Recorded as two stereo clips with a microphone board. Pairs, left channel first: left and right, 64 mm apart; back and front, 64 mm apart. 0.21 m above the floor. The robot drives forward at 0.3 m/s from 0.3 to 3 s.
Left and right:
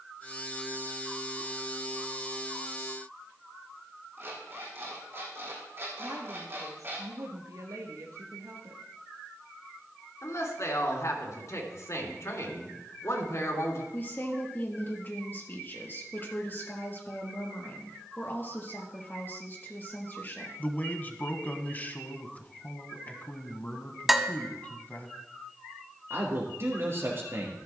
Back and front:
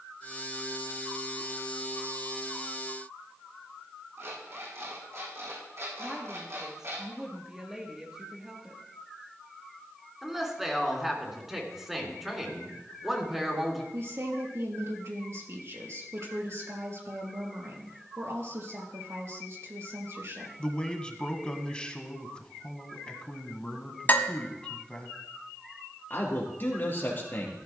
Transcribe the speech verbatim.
Unless they all happen to take the same train, one pair won't. We sang at the emitted dream speeches, which were disguised by a murmuring, were also sacrifices to a censorship. The waves broke on this shore with the hollow, echoing murmur peculiar to the valley. I will do no such thing.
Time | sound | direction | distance
4.2 | an alarm clock | 40° right | 4.5 m
6.0 | a woman speaking | 80° right | 3 m
10.2 | a woman speaking | 85° left | 3 m
13.9 | a woman speaking | 40° left | 3.5 m
20.6 | a man speaking | 120° left | 1.3 m
24.1 | dishes clattering | 170° right | 0.8 m
26.1 | a man speaking | 130° right | 3.5 m